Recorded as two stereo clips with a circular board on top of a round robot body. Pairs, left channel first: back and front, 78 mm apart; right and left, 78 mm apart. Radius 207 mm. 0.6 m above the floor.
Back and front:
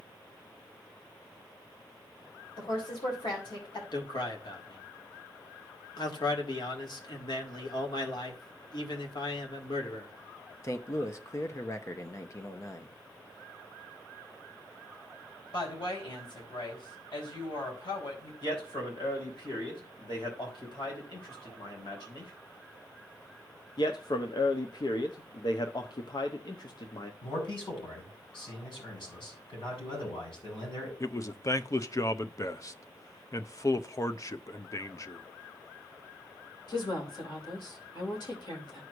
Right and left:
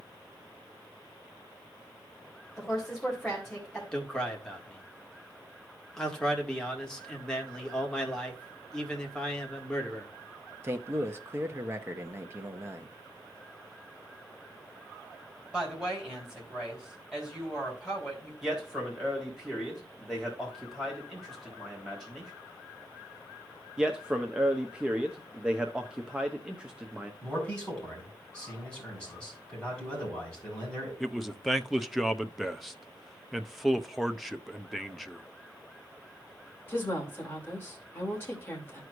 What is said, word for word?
The horses were frantic at the... Don't cry about me. I'll try to be honest and manly all my life, even if I am a murderer. Saint Louis cleared her record in nineteen oh nine. By the way, Anne, said Grace, as you are a poet, you... Yet from an early period, they had occupied and interested my imagination. Yet from an early period, they had occupied and interested my... More peaceful party, seeing its earnestness, could not do otherwise than lend their... It was a thankless job at best, and full of hardship and danger. 'Tis well, said Athos. I will take care of them.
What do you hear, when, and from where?
2.6 s a woman speaking: 175° right, 3.5 m
3.9 s a man speaking: 170° right, 2 m
10.6 s a man speaking: 140° left, 1.0 m
15.5 s a woman speaking: 175° left, 4.5 m
18.4 s a man speaking: straight behind, 4.5 m
23.8 s a man speaking: 170° left, 1.0 m
27.2 s a man speaking: 170° right, 5 m
31.0 s a man speaking: straight behind, 0.8 m
36.7 s a woman speaking: 155° right, 3 m